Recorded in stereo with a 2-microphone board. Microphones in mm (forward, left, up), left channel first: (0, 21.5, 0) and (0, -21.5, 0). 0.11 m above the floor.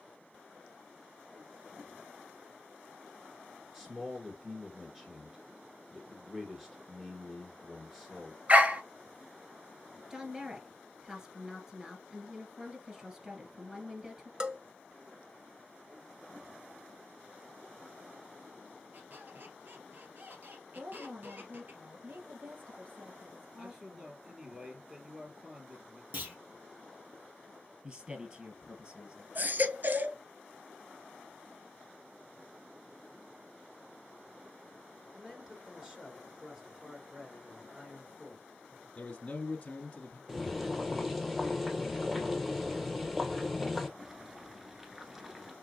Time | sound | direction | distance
3.7 | a man speaking | 15° right (ahead or behind) | 1.5 m
8.5 | a dog barking | 35° right (ahead or behind) | 0.8 m
10.1 | a woman speaking | 15° right (ahead or behind) | 1.7 m
14.4 | a bell | 20° right (ahead or behind) | 0.7 m
18.9 | a squeak | 50° right (ahead or behind) | 1.8 m
20.8 | a woman speaking | 60° right (ahead or behind) | 2 m
23.6 | a man speaking | 15° right (ahead or behind) | 3 m
26.1 | a clunk | 50° right (ahead or behind) | 2.5 m
27.8 | a man speaking | 25° right (ahead or behind) | 2 m
29.4 | a baby crying | 50° right (ahead or behind) | 0.7 m
35.1 | a man speaking | 15° right (ahead or behind) | 1.8 m
39.0 | a man speaking | 25° left (ahead or behind) | 1.3 m
40.3 | boiling | 5° right (ahead or behind) | 0.8 m
44.0 | boiling | 10° right (ahead or behind) | 0.7 m